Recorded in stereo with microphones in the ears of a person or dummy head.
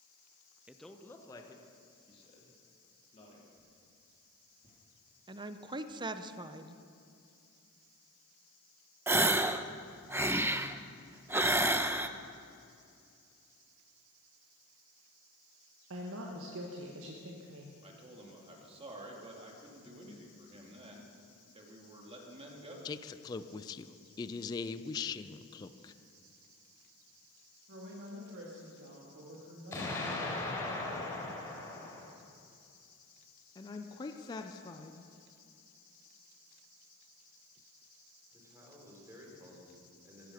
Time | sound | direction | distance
0.7 | a man speaking | 10° right (ahead or behind) | 0.6 m
3.6 | a whoosh | 45° right (ahead or behind) | 3 m
5.3 | a woman speaking | 30° right (ahead or behind) | 0.8 m
9.1 | a gasp | 20° right (ahead or behind) | 0.6 m
15.9 | a woman speaking | 75° right (ahead or behind) | 1.5 m
17.8 | a man speaking | 35° right (ahead or behind) | 2.5 m
22.9 | a man speaking | 20° left (ahead or behind) | 0.6 m
27.7 | a woman speaking | 75° right (ahead or behind) | 2 m
29.7 | an explosion | 10° left (ahead or behind) | 3.5 m
33.5 | a woman speaking | 20° left (ahead or behind) | 0.6 m
38.3 | a man speaking | 20° right (ahead or behind) | 4.5 m